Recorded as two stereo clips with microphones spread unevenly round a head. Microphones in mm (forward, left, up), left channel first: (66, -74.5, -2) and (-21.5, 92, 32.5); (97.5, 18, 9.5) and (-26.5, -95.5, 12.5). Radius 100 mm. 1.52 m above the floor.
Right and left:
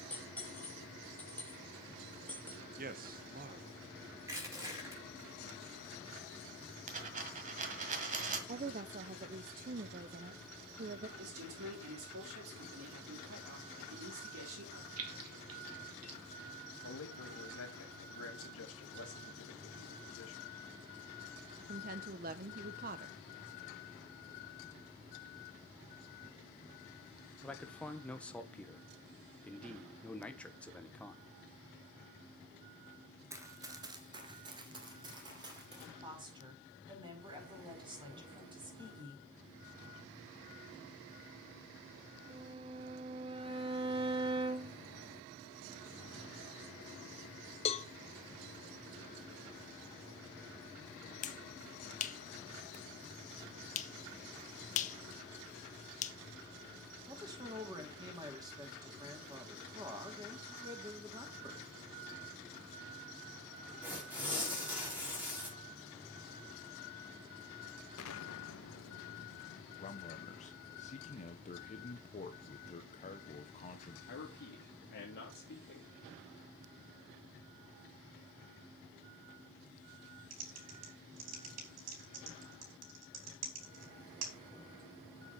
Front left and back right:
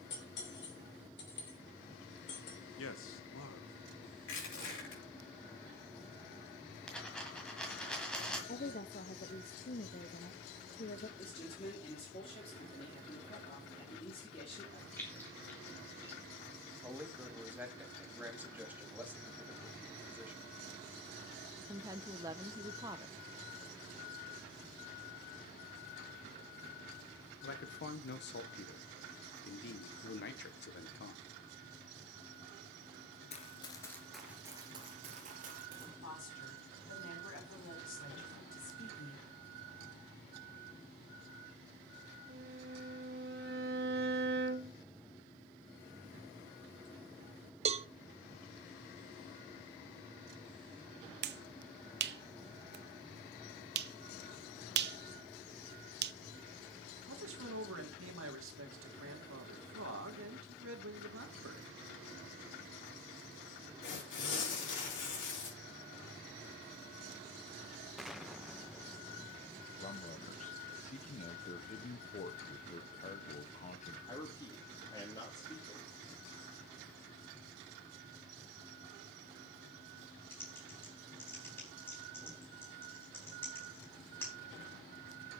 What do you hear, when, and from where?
0.1 s cutlery clinking: 25° left, 3.5 m
2.8 s a man speaking: 75° left, 1.2 m
4.3 s crushing: 45° left, 4.5 m
6.9 s a dropped coin: 130° left, 1.8 m
8.5 s a woman speaking: 85° left, 0.5 m
11.2 s a man speaking: 110° left, 4 m
15.0 s keys jangling: 125° left, 2 m
16.8 s a man speaking: 55° right, 3.5 m
21.7 s a woman speaking: 150° left, 0.6 m
27.4 s a man speaking: 20° left, 1.4 m
33.3 s running footsteps: 65° left, 1.8 m; by 35.9 s 175° right, 3 m
36.0 s a woman speaking: 50° left, 5 m
42.3 s a violin: straight behind, 0.8 m
47.6 s a cowbell: 120° right, 0.6 m
51.2 s a finger snap: 120° right, 0.8 m
57.1 s a man speaking: 170° right, 2.5 m
63.8 s tearing paper: 35° left, 4.5 m
68.0 s an explosion: 50° right, 1.1 m
69.8 s a man speaking: 5° right, 1.0 m
74.1 s a man speaking: 25° right, 2.5 m
80.3 s typing on a keyboard: 120° left, 4 m